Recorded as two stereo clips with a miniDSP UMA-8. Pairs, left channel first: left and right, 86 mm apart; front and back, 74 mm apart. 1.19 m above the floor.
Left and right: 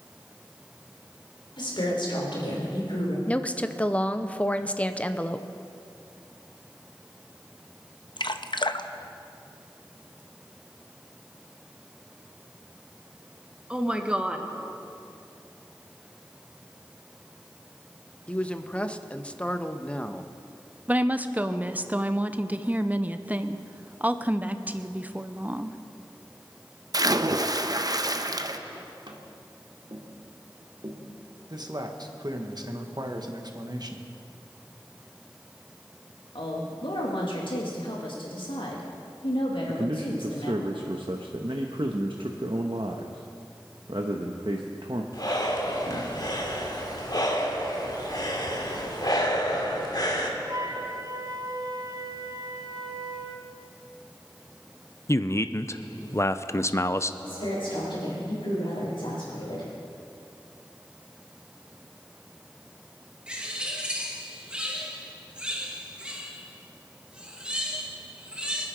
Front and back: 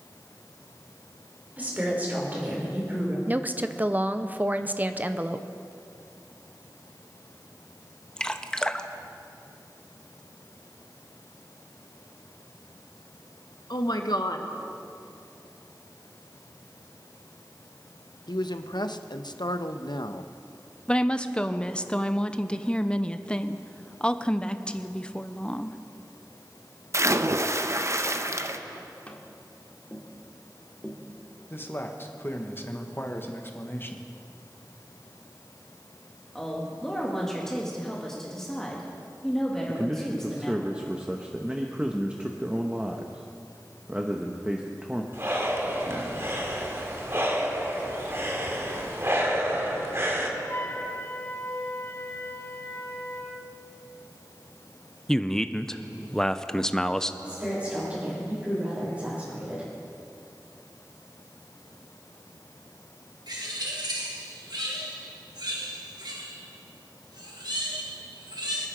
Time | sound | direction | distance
1.6 | a woman speaking | 115° left | 4 m
3.3 | a woman speaking | 145° left | 0.6 m
8.2 | dripping | 80° left | 0.6 m
13.7 | a woman speaking | 10° right | 1.3 m
18.3 | a man speaking | 15° left | 0.8 m
20.9 | a woman speaking | 55° right | 0.6 m
26.9 | a splash | 130° right | 0.6 m
29.1 | tapping | 70° right | 1.6 m
31.5 | a man speaking | 55° right | 1.5 m
36.4 | a woman speaking | 85° left | 2 m
39.7 | a man speaking | 105° right | 1.0 m
45.1 | breathing | 125° left | 1.8 m
50.4 | a flute | 55° right | 2.5 m
55.1 | a man speaking | 75° left | 0.5 m
57.2 | a woman speaking | 110° left | 4 m
63.3 | a bird | 170° right | 1.8 m